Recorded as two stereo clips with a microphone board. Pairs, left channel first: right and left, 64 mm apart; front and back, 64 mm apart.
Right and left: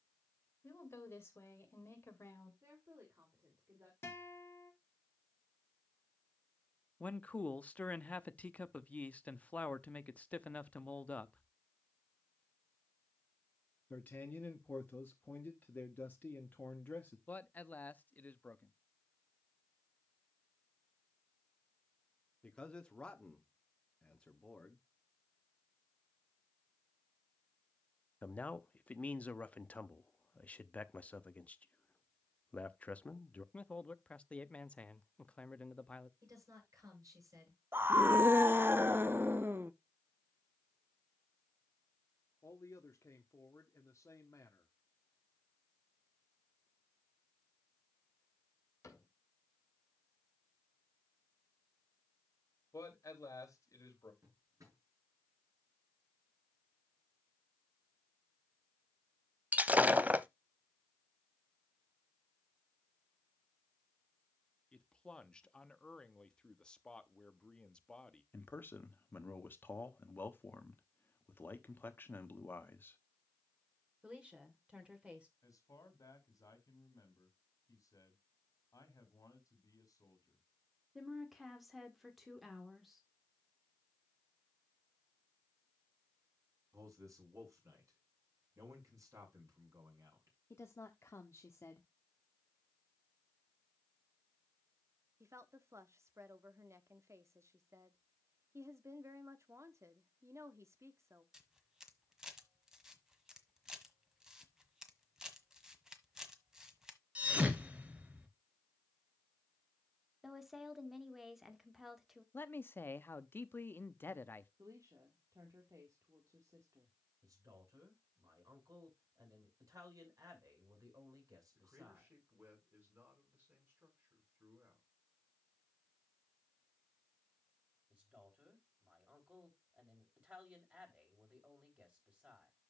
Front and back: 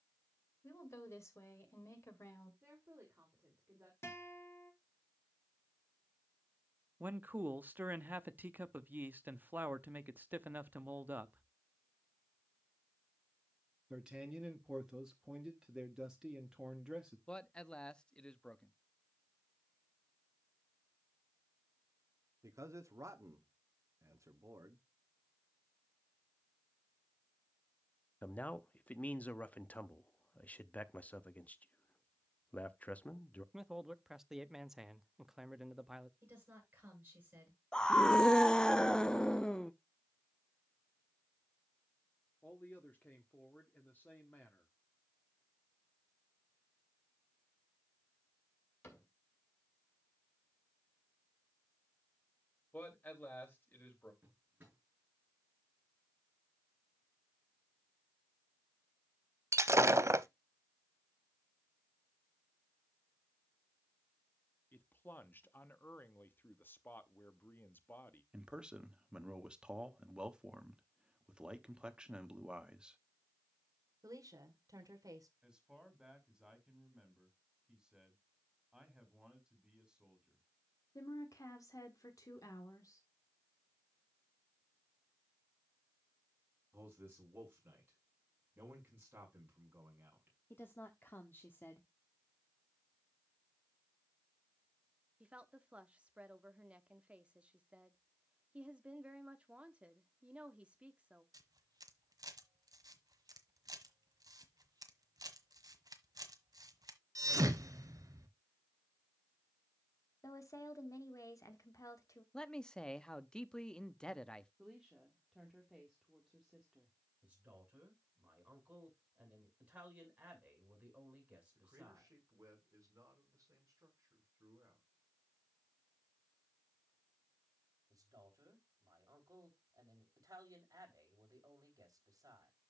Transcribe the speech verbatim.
We will go this way and make a round. They're fully competent to conduct. When cool, stir in half a teacup of yeast and flour to make it stiff enough to mold up. D'Artagnan and Porthos pointed to their dusty and torn dresses. But at last it is broken. Because it's rotten, answered Bourg. Come now, if it means a rough and tumble, I should back myself against you. Laughed Tressman. Smith Oldwick pressed the ape man's hand and clambered into the pilot. He does not come, she said. All the others came forward in the same manner. But at last it is broken. It plunged unerringly through the spot where Brienne's body. In person, Monroe was tall and well-formed, with light complexion and blue eyes. Felicia turned her face. As far back as I can remember, he said, I have wanted to be a soldier. Simmer a calf's head for two hours. Calls this Wolf Night. No one can stop him from going out. He does not come, she said. He felt the flush spread over her neck and face as she said, He has been very much wanted. You know he speaks so. Though assailed in many ways and compelled to... Let me say how deeply indebted I... Felicia turned her face towards her sister. His daughter, my uncle, and an Italian abbé were the only guests beside. The crater-shaped web is not of the same structure throughout. His daughter, my uncle, and an Italian abbé were the only guests beside.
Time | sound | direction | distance
0.6 | a woman speaking | 40° right | 2.5 m
2.6 | a woman speaking | 125° left | 2.5 m
4.0 | a guitar | 45° right | 1.8 m
7.0 | a man speaking | 140° right | 0.6 m
13.9 | a man speaking | 110° right | 1.0 m
17.3 | a man speaking | 60° right | 0.5 m
22.4 | a man speaking | 160° right | 1.0 m
28.2 | a man speaking | 45° right | 0.6 m
33.5 | a man speaking | 110° right | 0.6 m
36.2 | a woman speaking | 120° left | 7 m
37.7 | a scream | 70° left | 0.6 m
42.4 | a man speaking | 60° right | 1.2 m
48.8 | a cupboard door | 50° right | 3.5 m
52.7 | a man speaking | 60° right | 3 m
54.2 | a drawer | 125° left | 6 m
59.5 | breaking glass | 150° left | 0.6 m
64.7 | a man speaking | 25° right | 0.8 m
68.3 | a man speaking | 115° right | 1.2 m
74.0 | a woman speaking | 165° left | 1.7 m
75.4 | a man speaking | 95° right | 2.5 m
81.0 | a woman speaking | 5° left | 1.6 m
86.7 | a man speaking | 125° left | 6 m
90.5 | a woman speaking | 50° right | 1.0 m
95.2 | a woman speaking | 115° left | 1.1 m
101.3 | a camera shutter | 170° left | 1.4 m
107.2 | a thud | 160° left | 1.5 m
110.2 | a woman speaking | 5° left | 1.7 m
112.3 | a man speaking | 70° right | 0.6 m
114.6 | a woman speaking | 95° left | 1.8 m
117.2 | a man speaking | 115° left | 5.5 m
121.5 | a man speaking | 145° left | 6 m
127.9 | a man speaking | 155° left | 3.5 m